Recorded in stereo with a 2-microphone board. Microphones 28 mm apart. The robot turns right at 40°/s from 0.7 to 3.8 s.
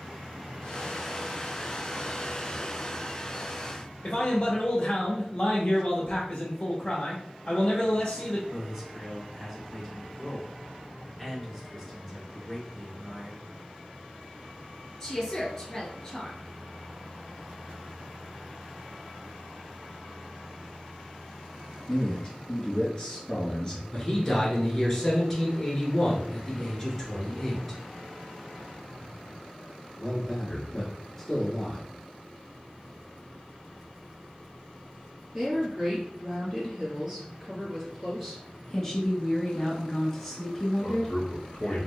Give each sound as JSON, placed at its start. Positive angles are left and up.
{"t": 4.0, "sound": "a man speaking", "side_deg": 30, "distance_m": 1.3}
{"t": 8.5, "sound": "a man speaking", "side_deg": 5, "distance_m": 1.6}
{"t": 15.0, "sound": "a woman speaking", "side_deg": 20, "distance_m": 1.7}
{"t": 21.9, "sound": "a man speaking", "side_deg": 25, "distance_m": 2.0}
{"t": 23.9, "sound": "a man speaking", "side_deg": 15, "distance_m": 1.6}
{"t": 30.0, "sound": "a man speaking", "side_deg": 15, "distance_m": 1.4}
{"t": 35.3, "sound": "a woman speaking", "side_deg": -25, "distance_m": 1.9}
{"t": 38.7, "sound": "a woman speaking", "side_deg": 15, "distance_m": 1.1}
{"t": 40.8, "sound": "a man speaking", "side_deg": 45, "distance_m": 1.5}